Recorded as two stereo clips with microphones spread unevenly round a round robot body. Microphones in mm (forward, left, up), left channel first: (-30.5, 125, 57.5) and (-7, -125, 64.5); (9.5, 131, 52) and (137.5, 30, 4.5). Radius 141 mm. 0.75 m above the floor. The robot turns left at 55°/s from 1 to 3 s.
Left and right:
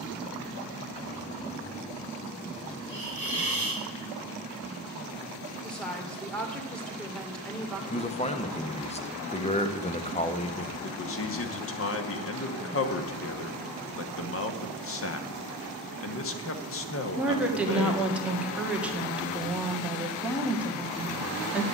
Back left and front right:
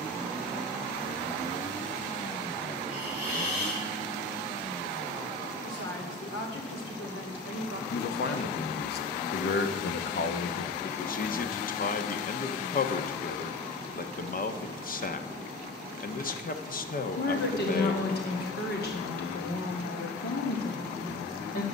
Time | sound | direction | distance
2.9 | a hiss | 165° left | 6 m
5.6 | a woman speaking | straight behind | 2 m
7.9 | a man speaking | 150° left | 1.1 m
10.8 | a man speaking | 105° left | 1.2 m
17.2 | a woman speaking | 170° right | 1.8 m